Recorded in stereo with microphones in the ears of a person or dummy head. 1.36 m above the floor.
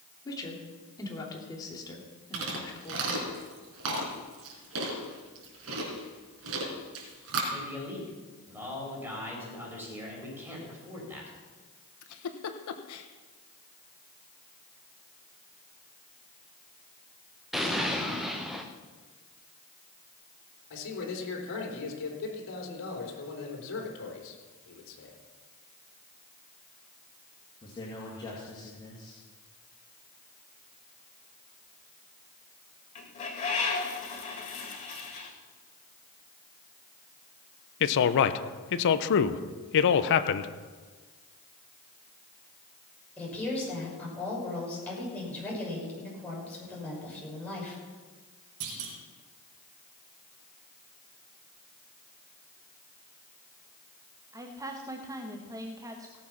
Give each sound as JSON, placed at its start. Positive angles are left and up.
{"t": 0.2, "sound": "a woman speaking", "side_deg": 20, "distance_m": 3.0}
{"t": 2.3, "sound": "chewing", "side_deg": -70, "distance_m": 4.0}
{"t": 7.5, "sound": "a man speaking", "side_deg": -10, "distance_m": 6.0}
{"t": 12.0, "sound": "a giggle", "side_deg": 70, "distance_m": 1.1}
{"t": 17.5, "sound": "an explosion", "side_deg": -5, "distance_m": 1.1}
{"t": 20.7, "sound": "a man speaking", "side_deg": 70, "distance_m": 3.5}
{"t": 27.6, "sound": "a man speaking", "side_deg": 25, "distance_m": 2.0}
{"t": 33.0, "sound": "a bird", "side_deg": 30, "distance_m": 2.0}
{"t": 37.8, "sound": "a man speaking", "side_deg": 65, "distance_m": 0.9}
{"t": 43.2, "sound": "a woman speaking", "side_deg": 10, "distance_m": 6.5}
{"t": 48.6, "sound": "a clunk", "side_deg": -80, "distance_m": 4.0}
{"t": 54.3, "sound": "a woman speaking", "side_deg": -20, "distance_m": 1.5}